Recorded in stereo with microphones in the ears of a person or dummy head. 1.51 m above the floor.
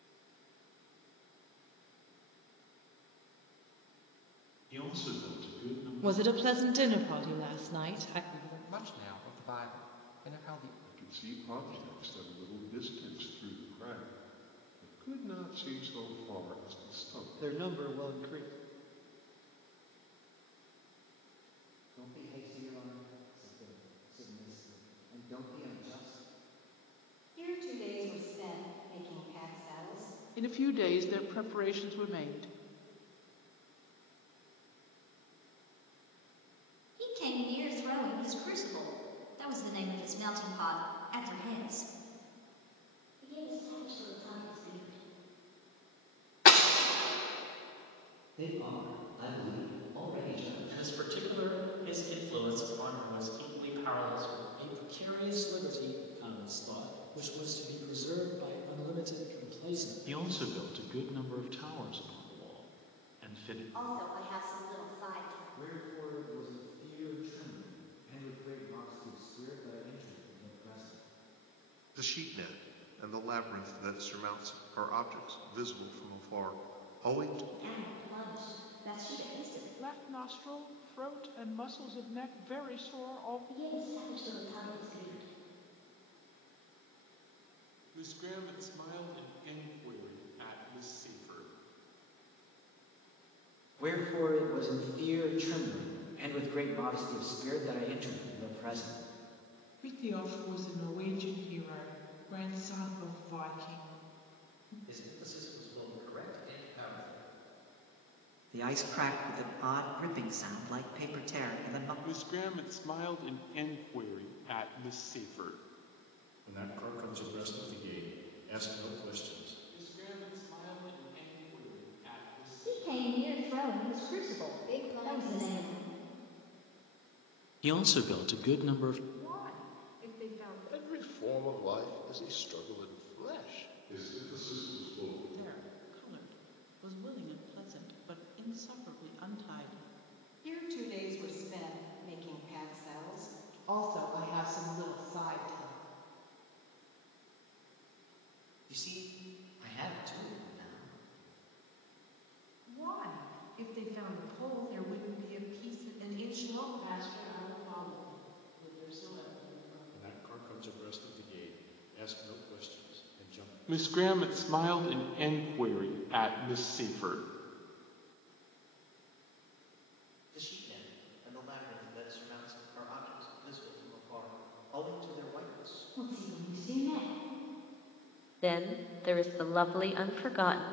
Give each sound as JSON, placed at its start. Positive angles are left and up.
{"t": 4.7, "sound": "a man speaking", "side_deg": 10, "distance_m": 3.0}
{"t": 6.0, "sound": "a woman speaking", "side_deg": -30, "distance_m": 0.6}
{"t": 8.3, "sound": "a man speaking", "side_deg": 70, "distance_m": 0.8}
{"t": 10.8, "sound": "a man speaking", "side_deg": -5, "distance_m": 1.5}
{"t": 17.4, "sound": "a man speaking", "side_deg": -10, "distance_m": 0.6}
{"t": 22.0, "sound": "a man speaking", "side_deg": -10, "distance_m": 1.4}
{"t": 27.4, "sound": "a woman speaking", "side_deg": 5, "distance_m": 5.0}
{"t": 30.4, "sound": "a woman speaking", "side_deg": 60, "distance_m": 0.5}
{"t": 37.0, "sound": "a woman speaking", "side_deg": -80, "distance_m": 2.0}
{"t": 43.2, "sound": "a woman speaking", "side_deg": -45, "distance_m": 4.0}
{"t": 46.5, "sound": "breaking glass", "side_deg": 45, "distance_m": 0.8}
{"t": 48.4, "sound": "a man speaking", "side_deg": -40, "distance_m": 2.5}
{"t": 50.7, "sound": "a man speaking", "side_deg": -65, "distance_m": 2.5}
{"t": 54.6, "sound": "a man speaking", "side_deg": -65, "distance_m": 1.9}
{"t": 60.1, "sound": "a man speaking", "side_deg": -10, "distance_m": 0.6}
{"t": 63.7, "sound": "a woman speaking", "side_deg": 5, "distance_m": 3.5}
{"t": 65.5, "sound": "a man speaking", "side_deg": 40, "distance_m": 2.0}
{"t": 72.0, "sound": "a man speaking", "side_deg": -65, "distance_m": 0.7}
{"t": 77.5, "sound": "a woman speaking", "side_deg": -50, "distance_m": 1.4}
{"t": 79.8, "sound": "a woman speaking", "side_deg": 10, "distance_m": 0.6}
{"t": 83.5, "sound": "a woman speaking", "side_deg": 0, "distance_m": 1.9}
{"t": 87.9, "sound": "a man speaking", "side_deg": -70, "distance_m": 1.4}
{"t": 93.8, "sound": "a man speaking", "side_deg": -5, "distance_m": 1.7}
{"t": 99.8, "sound": "a woman speaking", "side_deg": 45, "distance_m": 2.0}
{"t": 104.9, "sound": "a man speaking", "side_deg": -75, "distance_m": 4.0}
{"t": 108.5, "sound": "a man speaking", "side_deg": -55, "distance_m": 1.0}
{"t": 112.0, "sound": "a man speaking", "side_deg": 30, "distance_m": 0.6}
{"t": 116.5, "sound": "a man speaking", "side_deg": -70, "distance_m": 1.8}
{"t": 119.7, "sound": "a man speaking", "side_deg": -5, "distance_m": 5.0}
{"t": 122.7, "sound": "a woman speaking", "side_deg": -10, "distance_m": 1.1}
{"t": 124.7, "sound": "a woman speaking", "side_deg": 45, "distance_m": 1.2}
{"t": 127.6, "sound": "a man speaking", "side_deg": 75, "distance_m": 0.6}
{"t": 129.1, "sound": "a woman speaking", "side_deg": -10, "distance_m": 1.3}
{"t": 130.7, "sound": "a man speaking", "side_deg": 60, "distance_m": 0.9}
{"t": 133.9, "sound": "a man speaking", "side_deg": -50, "distance_m": 4.0}
{"t": 135.3, "sound": "a woman speaking", "side_deg": -55, "distance_m": 1.0}
{"t": 140.4, "sound": "a woman speaking", "side_deg": 5, "distance_m": 2.5}
{"t": 143.7, "sound": "a woman speaking", "side_deg": -40, "distance_m": 1.1}
{"t": 148.7, "sound": "a man speaking", "side_deg": -40, "distance_m": 1.9}
{"t": 152.7, "sound": "a woman speaking", "side_deg": -75, "distance_m": 1.9}
{"t": 156.8, "sound": "a woman speaking", "side_deg": -20, "distance_m": 3.5}
{"t": 159.9, "sound": "a man speaking", "side_deg": 30, "distance_m": 1.3}
{"t": 163.7, "sound": "a man speaking", "side_deg": -5, "distance_m": 0.5}
{"t": 170.3, "sound": "a man speaking", "side_deg": -15, "distance_m": 3.0}
{"t": 176.0, "sound": "a woman speaking", "side_deg": -5, "distance_m": 2.0}
{"t": 178.4, "sound": "a woman speaking", "side_deg": 5, "distance_m": 0.6}